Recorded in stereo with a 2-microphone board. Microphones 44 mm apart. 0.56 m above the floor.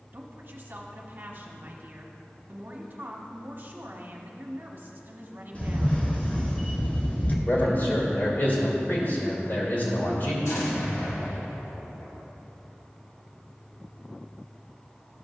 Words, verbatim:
Don't put yourself in a passion, my dear. The more you talk, the more sure I am that your nervous system is running down. Reverend sir, there is no priest, and there is no object.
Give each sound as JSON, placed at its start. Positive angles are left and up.
{"t": 0.1, "sound": "a woman speaking", "side_deg": -45, "distance_m": 1.1}
{"t": 5.5, "sound": "a camera shutter", "side_deg": 30, "distance_m": 1.2}
{"t": 7.5, "sound": "a man speaking", "side_deg": 50, "distance_m": 2.5}
{"t": 10.4, "sound": "an explosion", "side_deg": 80, "distance_m": 1.5}